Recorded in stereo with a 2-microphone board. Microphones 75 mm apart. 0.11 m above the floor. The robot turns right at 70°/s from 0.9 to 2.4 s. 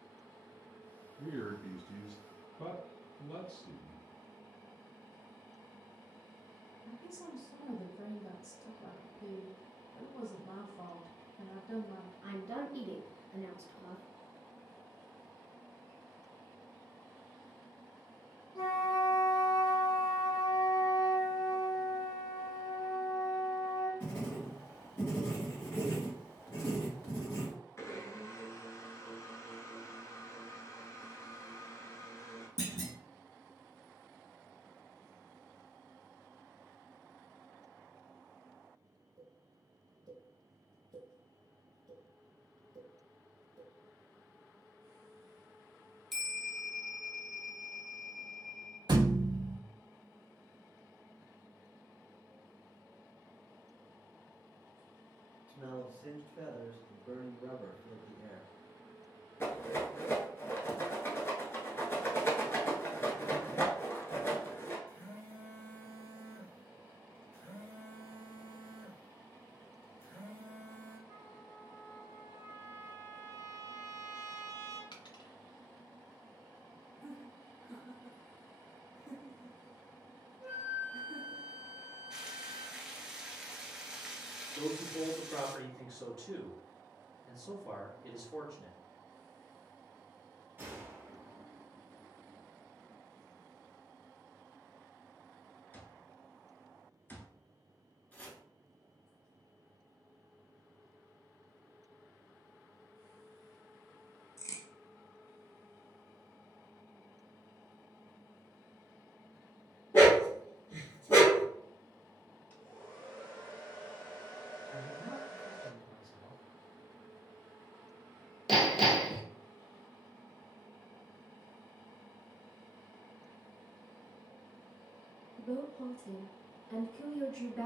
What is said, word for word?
Weird, beasties. But let's see. I guess I'm sorry the brain got stuck like a pig. It wasn't my fault, and I've done my... I'm done eating, announced Huff. The smell of singed feathers and burning rubber filled the air. Those who hold the property think so too, and so far it is fortunate. The boat halted, and Kilio drew back.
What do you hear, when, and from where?
1.2 s a man speaking: 20° right (ahead or behind), 1.4 m; by 4.0 s 20° left (ahead or behind), 1.4 m
6.8 s a woman speaking: 45° left (ahead or behind), 1.9 m
12.2 s a woman speaking: 30° right (ahead or behind), 1.4 m
18.6 s a flute: 60° left (ahead or behind), 1.0 m
24.0 s writing: 25° left (ahead or behind), 1.8 m
27.8 s a blender: 40° left (ahead or behind), 0.6 m
32.6 s a clunk: 35° left (ahead or behind), 1.6 m
39.2 s a pop: 55° right (ahead or behind), 1.0 m
46.1 s a bell: centre (ahead or behind), 0.9 m
48.9 s a thud: 70° right (ahead or behind), 0.5 m
55.5 s a man speaking: 20° right (ahead or behind), 1.2 m
59.4 s a rattle: 30° left (ahead or behind), 0.7 m
64.9 s a phone buzzing: 30° left (ahead or behind), 1.0 m
71.1 s a trumpet: 40° right (ahead or behind), 0.9 m
74.9 s a dropped coin: 75° left (ahead or behind), 0.7 m
77.0 s laughter: 10° right (ahead or behind), 1.3 m
80.4 s a flute: 15° right (ahead or behind), 0.7 m
82.1 s frying: 10° right (ahead or behind), 0.8 m
84.5 s a man speaking: 10° left (ahead or behind), 1.7 m
90.6 s a gunshot: 20° right (ahead or behind), 0.9 m
95.7 s an alarm clock: 25° left (ahead or behind), 0.6 m
98.1 s chopping: 20° left (ahead or behind), 0.8 m
104.4 s a crack: 40° left (ahead or behind), 0.5 m
109.9 s a dog barking: 25° left (ahead or behind), 1.5 m
112.5 s a hair dryer: 20° left (ahead or behind), 1.2 m
114.7 s a man speaking: 5° left (ahead or behind), 1.9 m
118.5 s hammering: centre (ahead or behind), 0.9 m
125.4 s a woman speaking: 10° left (ahead or behind), 1.2 m